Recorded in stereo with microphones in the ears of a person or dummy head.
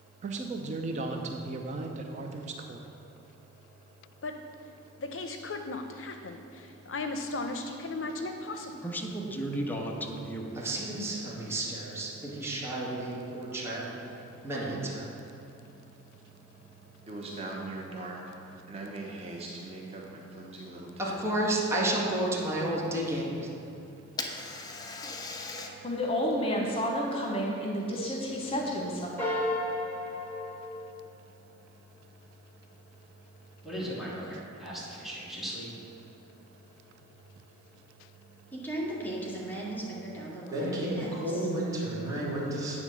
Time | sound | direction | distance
0.2 | a man speaking | 35° right (ahead or behind) | 0.6 m
4.2 | a woman speaking | 65° left (ahead or behind) | 0.6 m
8.8 | a man speaking | 10° left (ahead or behind) | 0.9 m
10.6 | a man speaking | 20° right (ahead or behind) | 2 m
17.1 | a man speaking | 30° right (ahead or behind) | 0.9 m
21.0 | a woman speaking | 20° right (ahead or behind) | 1.6 m
24.2 | a camera shutter | 20° left (ahead or behind) | 0.8 m
25.8 | a woman speaking | 30° left (ahead or behind) | 0.8 m
29.2 | a piano | 10° left (ahead or behind) | 0.7 m
33.6 | a man speaking | 5° right (ahead or behind) | 3 m
38.5 | a woman speaking | 10° left (ahead or behind) | 2.0 m
40.5 | a man speaking | 25° right (ahead or behind) | 3 m